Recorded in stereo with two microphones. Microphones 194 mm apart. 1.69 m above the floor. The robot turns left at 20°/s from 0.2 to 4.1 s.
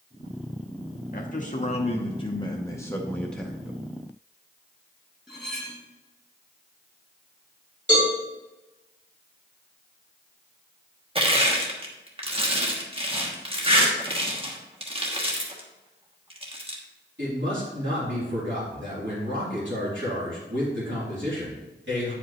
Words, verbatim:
After surrounding the two men, they suddenly attacked them. It must not be forgotten that when rockets are charged with the composition, a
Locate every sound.
1.1 s a man speaking: 45° left, 0.7 m; by 3.8 s 5° right, 0.7 m
5.3 s cutlery clinking: centre (ahead or behind), 1.2 m
7.9 s a cowbell: 70° right (ahead or behind), 3.5 m
11.2 s crushing: 30° right (ahead or behind), 1.3 m
17.2 s a man speaking: 75° right (ahead or behind), 3 m